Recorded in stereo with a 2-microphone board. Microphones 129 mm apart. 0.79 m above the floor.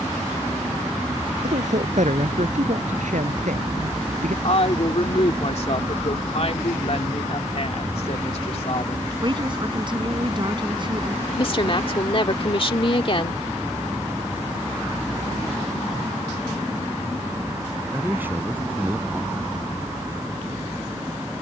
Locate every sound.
1.4 s a man speaking: 70° right (ahead or behind)
4.4 s a woman speaking: 50° left (ahead or behind)
9.2 s a woman speaking: 35° right (ahead or behind)
11.4 s a woman speaking: 40° left (ahead or behind)
17.9 s a man speaking: 15° right (ahead or behind)